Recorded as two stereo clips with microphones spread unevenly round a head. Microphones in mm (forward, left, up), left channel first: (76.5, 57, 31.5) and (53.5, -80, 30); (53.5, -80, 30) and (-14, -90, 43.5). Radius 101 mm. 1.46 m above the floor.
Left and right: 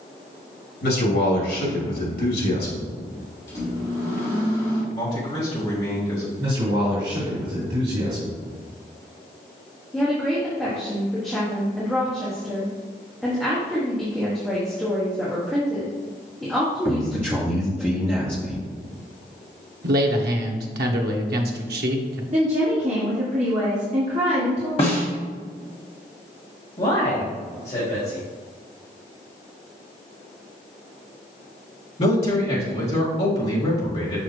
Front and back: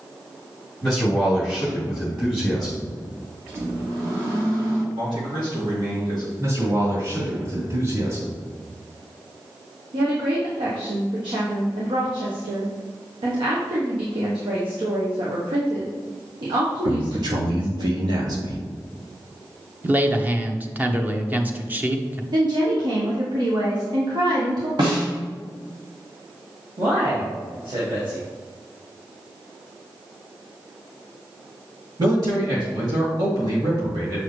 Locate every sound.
0.8 s a man speaking: 95° left, 3 m
3.5 s a microwave: 150° left, 3 m
4.9 s a man speaking: 145° left, 2 m
6.4 s a man speaking: 135° right, 2.5 m
9.9 s a woman speaking: 175° left, 1.0 m
16.9 s a man speaking: straight behind, 1.0 m
19.8 s a man speaking: 105° right, 1.0 m
22.3 s a woman speaking: 155° right, 1.2 m
24.8 s a snare drum: 140° left, 1.1 m
26.8 s a man speaking: 135° left, 1.5 m
32.0 s a man speaking: 140° left, 2.5 m